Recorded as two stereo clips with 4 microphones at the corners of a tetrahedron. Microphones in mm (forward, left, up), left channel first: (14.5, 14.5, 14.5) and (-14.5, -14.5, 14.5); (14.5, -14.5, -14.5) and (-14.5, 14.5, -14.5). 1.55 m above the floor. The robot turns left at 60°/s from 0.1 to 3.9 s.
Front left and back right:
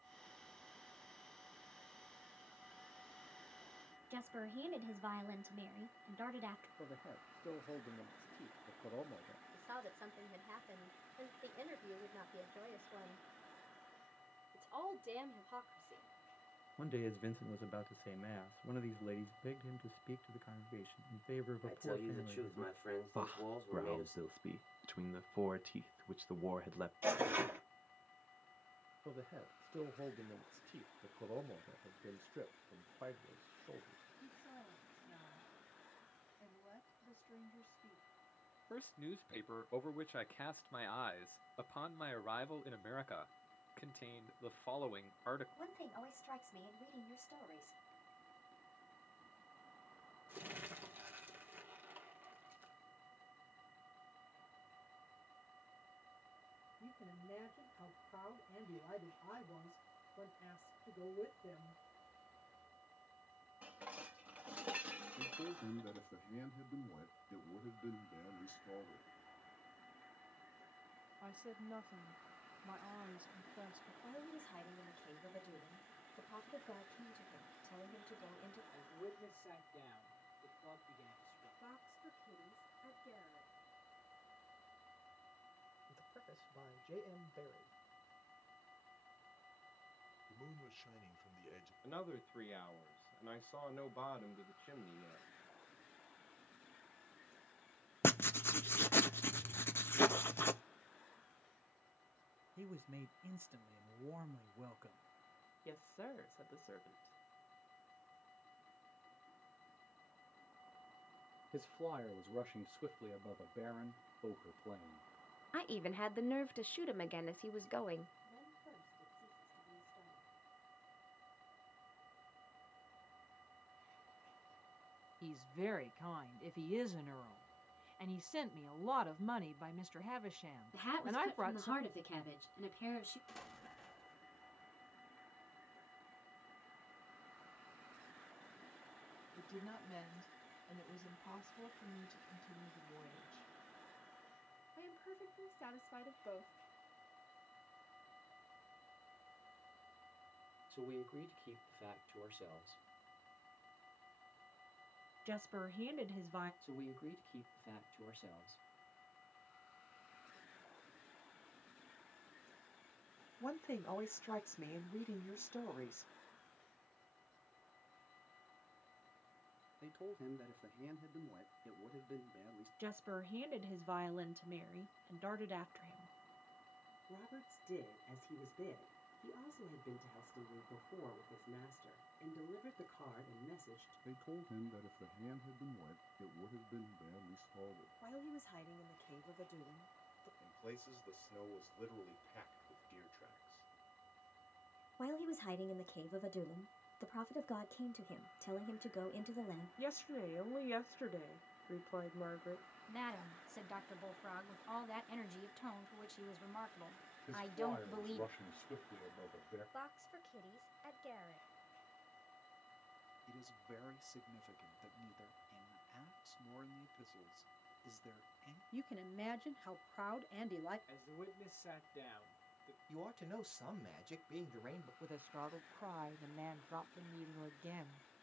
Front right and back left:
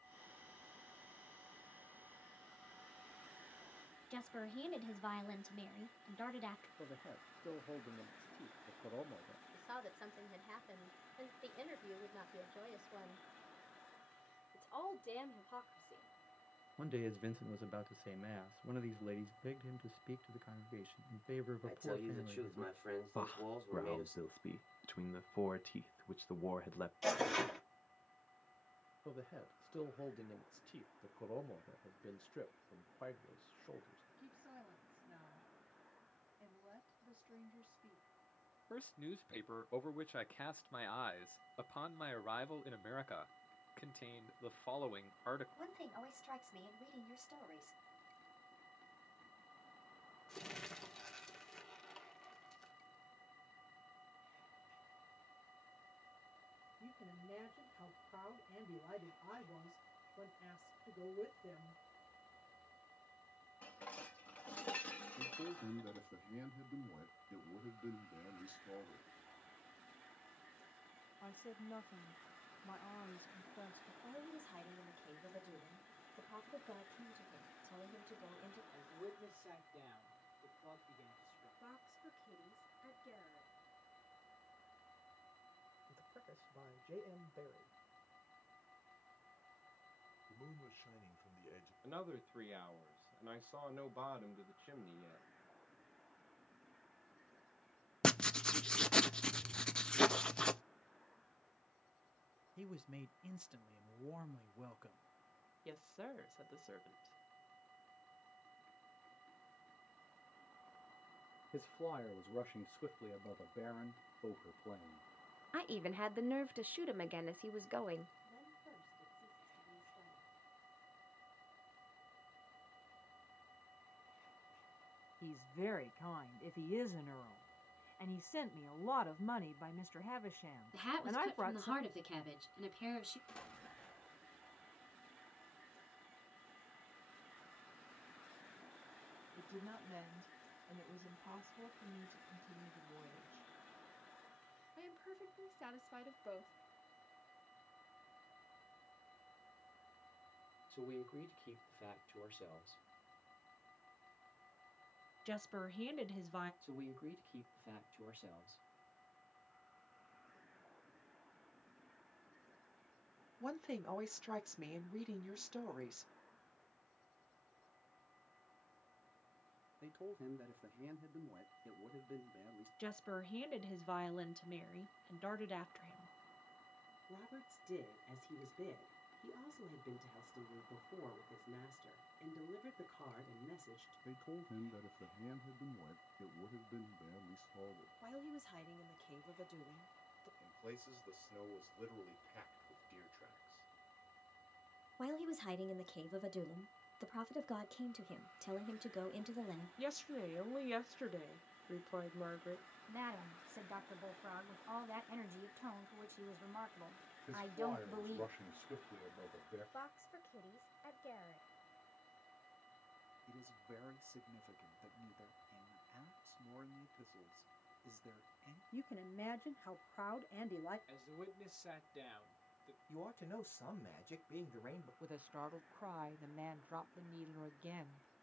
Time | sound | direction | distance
4.1 | a woman speaking | 110° right | 1.8 m
6.8 | a man speaking | 15° left | 0.8 m
9.5 | a woman speaking | 160° right | 1.7 m
14.5 | a woman speaking | 95° right | 2.5 m
16.8 | a man speaking | 80° left | 1.0 m
21.6 | a man speaking | 85° left | 4 m
23.1 | a man speaking | 90° right | 0.7 m
27.0 | tearing paper | 135° right | 1.8 m
29.1 | a man speaking | 110° right | 1.0 m
34.2 | a woman speaking | 80° left | 3.5 m
38.7 | a man speaking | 5° left | 0.8 m
45.6 | a woman speaking | 65° left | 3.5 m
50.3 | crumpling | 120° right | 1.8 m
56.8 | a woman speaking | 70° left | 3.5 m
63.6 | dishes clattering | 90° right | 1.4 m
65.2 | a man speaking | 80° left | 3 m
71.2 | a woman speaking | 85° right | 0.9 m
74.0 | a woman speaking | 100° left | 3.5 m
78.7 | a man speaking | 85° left | 4 m
81.6 | a woman speaking | 55° left | 3 m
85.9 | a man speaking | 145° left | 1.6 m
90.3 | a man speaking | 50° right | 1.1 m
91.8 | a man speaking | 90° left | 1.5 m
98.0 | writing | 25° left | 0.6 m
102.6 | a man speaking | 155° right | 0.7 m
105.7 | a woman speaking | 60° left | 1.2 m
111.5 | a man speaking | 85° right | 1.1 m
115.5 | a woman speaking | 90° left | 0.7 m
118.2 | a woman speaking | 75° left | 4.5 m
125.2 | a woman speaking | 65° right | 0.5 m
130.7 | a woman speaking | 60° left | 3.5 m
133.3 | an explosion | 35° right | 1.2 m
139.3 | a woman speaking | 110° left | 2.5 m
144.8 | a woman speaking | 55° left | 1.4 m
150.7 | a man speaking | 95° right | 2.5 m
155.2 | a woman speaking | 130° right | 1.2 m
156.6 | a man speaking | 90° left | 3 m
163.4 | a woman speaking | 55° left | 1.3 m
169.8 | a man speaking | 175° left | 1.3 m
172.8 | a woman speaking | 115° right | 1.3 m
177.1 | a woman speaking | 60° left | 4.5 m
184.1 | a man speaking | 105° right | 0.7 m
188.0 | a woman speaking | 65° left | 1.8 m
190.4 | a man speaking | 90° left | 3.5 m
195.0 | a woman speaking | 60° left | 1.3 m
199.8 | a woman speaking | 50° left | 1.2 m
202.9 | a woman speaking | 125° left | 1.4 m
207.3 | a man speaking | 95° left | 3.5 m
209.7 | a woman speaking | 45° right | 1.2 m
213.3 | a man speaking | 135° left | 1.3 m
218.7 | a woman speaking | 40° right | 0.8 m
220.9 | a man speaking | 60° left | 2 m
222.9 | a man speaking | 60° right | 1.5 m
225.0 | a woman speaking | 175° right | 0.7 m